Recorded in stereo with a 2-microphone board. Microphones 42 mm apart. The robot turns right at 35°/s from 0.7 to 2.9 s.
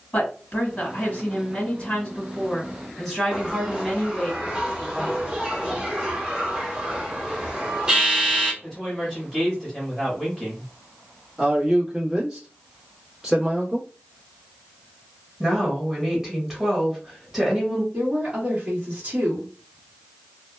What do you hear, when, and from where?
0.1 s a woman speaking: 115° left, 1.7 m; by 4.3 s 165° right, 1.7 m
3.3 s a bell: 20° right (ahead or behind), 1.0 m
8.6 s a woman speaking: 5° left (ahead or behind), 1.0 m
11.4 s a man speaking: 15° right (ahead or behind), 1.1 m
15.4 s a woman speaking: 15° right (ahead or behind), 1.6 m
17.9 s a woman speaking: 30° right (ahead or behind), 1.2 m